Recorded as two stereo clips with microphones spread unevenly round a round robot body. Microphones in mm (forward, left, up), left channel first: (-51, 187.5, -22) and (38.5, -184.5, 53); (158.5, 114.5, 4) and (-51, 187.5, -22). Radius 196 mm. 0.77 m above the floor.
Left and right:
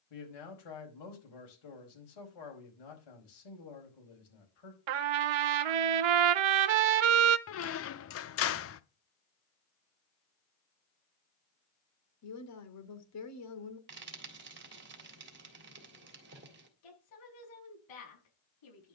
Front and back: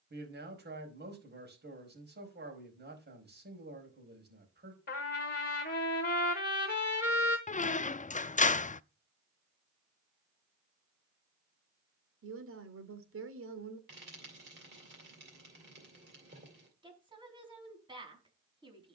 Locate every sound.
0.1 s a man speaking: 120° left, 5 m
4.9 s a trumpet: 80° right, 0.8 m
7.5 s a squeak: 45° left, 0.5 m
12.2 s a woman speaking: 150° left, 2 m
13.9 s frying: 140° right, 2.0 m
16.8 s a woman speaking: 90° left, 5.5 m